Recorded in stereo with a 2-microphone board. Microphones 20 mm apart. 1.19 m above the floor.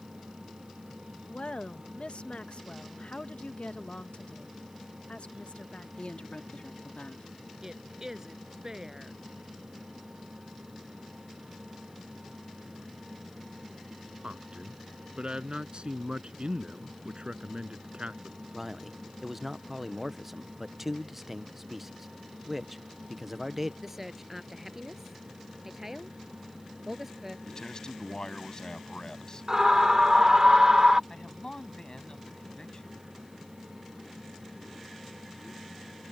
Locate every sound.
1.3 s a woman speaking: 75° left (ahead or behind)
6.0 s a woman speaking: 70° left (ahead or behind)
7.6 s a woman speaking: 30° right (ahead or behind)
14.2 s a man speaking: 60° right (ahead or behind)
18.5 s a man speaking: 15° right (ahead or behind)
23.8 s a woman speaking: 15° right (ahead or behind)
27.5 s a man speaking: 40° left (ahead or behind)
29.5 s a scream: 35° right (ahead or behind)
31.1 s a man speaking: 40° left (ahead or behind)